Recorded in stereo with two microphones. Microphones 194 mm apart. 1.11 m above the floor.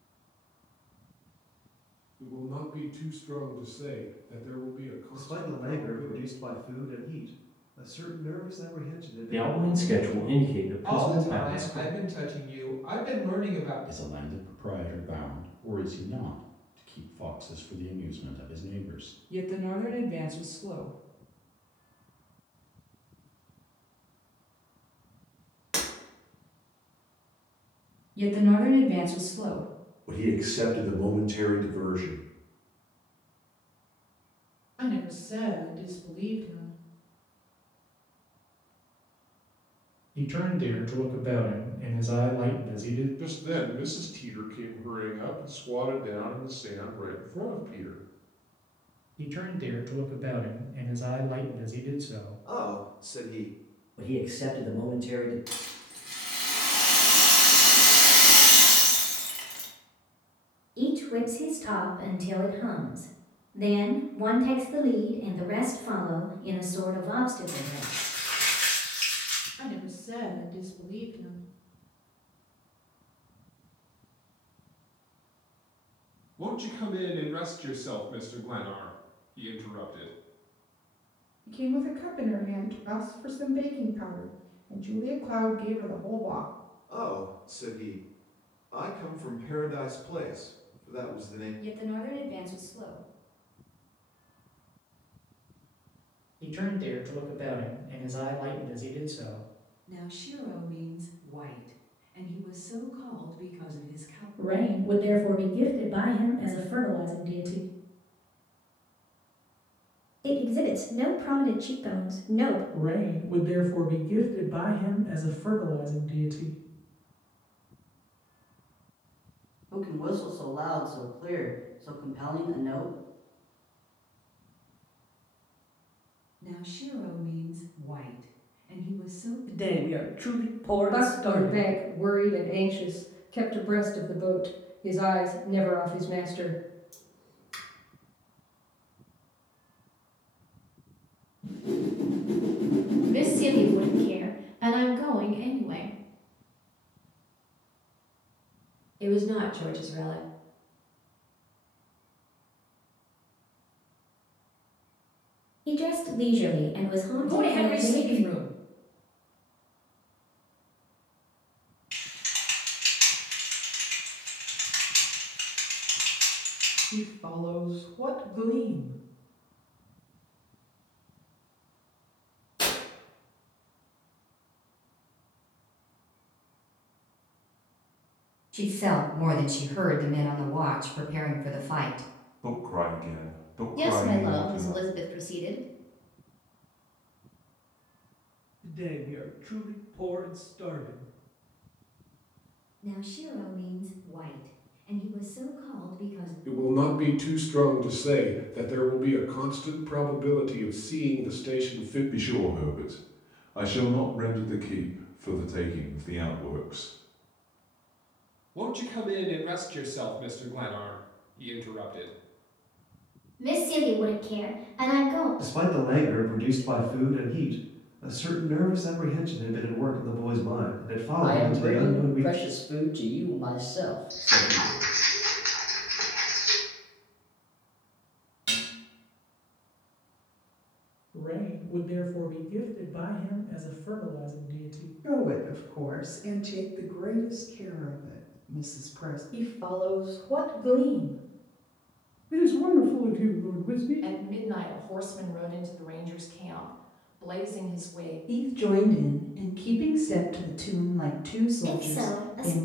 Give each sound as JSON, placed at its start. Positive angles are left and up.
{"t": 2.2, "sound": "a man speaking", "side_deg": -15, "distance_m": 1.5}
{"t": 5.1, "sound": "a man speaking", "side_deg": 20, "distance_m": 0.6}
{"t": 9.3, "sound": "a man speaking", "side_deg": -15, "distance_m": 1.6}
{"t": 10.8, "sound": "a woman speaking", "side_deg": -10, "distance_m": 1.5}
{"t": 13.8, "sound": "a man speaking", "side_deg": -40, "distance_m": 0.8}
{"t": 19.3, "sound": "a woman speaking", "side_deg": -45, "distance_m": 0.8}
{"t": 25.7, "sound": "breaking glass", "side_deg": 0, "distance_m": 1.0}
{"t": 28.2, "sound": "a woman speaking", "side_deg": -65, "distance_m": 1.3}
{"t": 30.1, "sound": "a man speaking", "side_deg": -45, "distance_m": 1.0}
{"t": 34.8, "sound": "a woman speaking", "side_deg": -10, "distance_m": 1.4}
{"t": 40.1, "sound": "a man speaking", "side_deg": -10, "distance_m": 1.3}
{"t": 43.2, "sound": "a man speaking", "side_deg": -55, "distance_m": 0.7}
{"t": 49.2, "sound": "a man speaking", "side_deg": -65, "distance_m": 0.6}
{"t": 52.5, "sound": "a man speaking", "side_deg": 20, "distance_m": 0.7}
{"t": 54.0, "sound": "a man speaking", "side_deg": 45, "distance_m": 1.3}
{"t": 55.5, "sound": "a rattle", "side_deg": 0, "distance_m": 1.3}
{"t": 60.8, "sound": "a woman speaking", "side_deg": -55, "distance_m": 1.0}
{"t": 67.5, "sound": "crumpling", "side_deg": 5, "distance_m": 1.1}
{"t": 69.6, "sound": "a woman speaking", "side_deg": 55, "distance_m": 1.0}
{"t": 76.4, "sound": "a man speaking", "side_deg": -15, "distance_m": 1.5}
{"t": 81.5, "sound": "a woman speaking", "side_deg": -75, "distance_m": 1.1}
{"t": 86.9, "sound": "a man speaking", "side_deg": 50, "distance_m": 1.3}
{"t": 91.6, "sound": "a woman speaking", "side_deg": 60, "distance_m": 1.1}
{"t": 96.4, "sound": "a man speaking", "side_deg": -10, "distance_m": 1.4}
{"t": 99.9, "sound": "a woman speaking", "side_deg": -60, "distance_m": 0.9}
{"t": 104.4, "sound": "a woman speaking", "side_deg": -30, "distance_m": 0.9}
{"t": 110.2, "sound": "a woman speaking", "side_deg": -15, "distance_m": 0.7}
{"t": 112.7, "sound": "a woman speaking", "side_deg": -10, "distance_m": 1.4}
{"t": 119.7, "sound": "a man speaking", "side_deg": -5, "distance_m": 1.4}
{"t": 126.4, "sound": "a woman speaking", "side_deg": -60, "distance_m": 0.7}
{"t": 129.5, "sound": "a man speaking", "side_deg": 10, "distance_m": 0.5}
{"t": 130.9, "sound": "a woman speaking", "side_deg": 20, "distance_m": 0.6}
{"t": 136.9, "sound": "a pop", "side_deg": 0, "distance_m": 0.8}
{"t": 141.4, "sound": "a whoosh", "side_deg": 30, "distance_m": 0.6}
{"t": 143.1, "sound": "a woman speaking", "side_deg": -40, "distance_m": 0.7}
{"t": 149.0, "sound": "a woman speaking", "side_deg": -20, "distance_m": 1.4}
{"t": 155.7, "sound": "a woman speaking", "side_deg": 30, "distance_m": 0.6}
{"t": 157.2, "sound": "a woman speaking", "side_deg": 45, "distance_m": 0.9}
{"t": 161.9, "sound": "typing on a keyboard", "side_deg": 5, "distance_m": 1.2}
{"t": 166.9, "sound": "a woman speaking", "side_deg": -70, "distance_m": 1.1}
{"t": 172.6, "sound": "tearing paper", "side_deg": 25, "distance_m": 0.6}
{"t": 178.5, "sound": "a woman speaking", "side_deg": -45, "distance_m": 0.9}
{"t": 182.4, "sound": "a man speaking", "side_deg": -20, "distance_m": 0.8}
{"t": 183.8, "sound": "a woman speaking", "side_deg": 40, "distance_m": 0.5}
{"t": 188.6, "sound": "a man speaking", "side_deg": -25, "distance_m": 1.3}
{"t": 192.8, "sound": "a woman speaking", "side_deg": 5, "distance_m": 0.8}
{"t": 196.4, "sound": "a man speaking", "side_deg": 5, "distance_m": 1.1}
{"t": 202.1, "sound": "a man speaking", "side_deg": 15, "distance_m": 0.7}
{"t": 208.6, "sound": "a man speaking", "side_deg": -40, "distance_m": 0.6}
{"t": 213.4, "sound": "a woman speaking", "side_deg": -20, "distance_m": 1.4}
{"t": 215.4, "sound": "a man speaking", "side_deg": -15, "distance_m": 1.5}
{"t": 221.2, "sound": "a man speaking", "side_deg": 10, "distance_m": 0.9}
{"t": 224.1, "sound": "scissors", "side_deg": -10, "distance_m": 0.5}
{"t": 228.5, "sound": "dishes clattering", "side_deg": -75, "distance_m": 0.6}
{"t": 231.1, "sound": "a woman speaking", "side_deg": 50, "distance_m": 0.7}
{"t": 235.0, "sound": "a woman speaking", "side_deg": -25, "distance_m": 1.1}
{"t": 239.3, "sound": "a woman speaking", "side_deg": 10, "distance_m": 1.0}
{"t": 242.3, "sound": "a man speaking", "side_deg": 10, "distance_m": 0.5}
{"t": 244.0, "sound": "a woman speaking", "side_deg": 0, "distance_m": 1.3}
{"t": 248.3, "sound": "a woman speaking", "side_deg": 45, "distance_m": 0.6}
{"t": 251.6, "sound": "a woman speaking", "side_deg": -50, "distance_m": 0.7}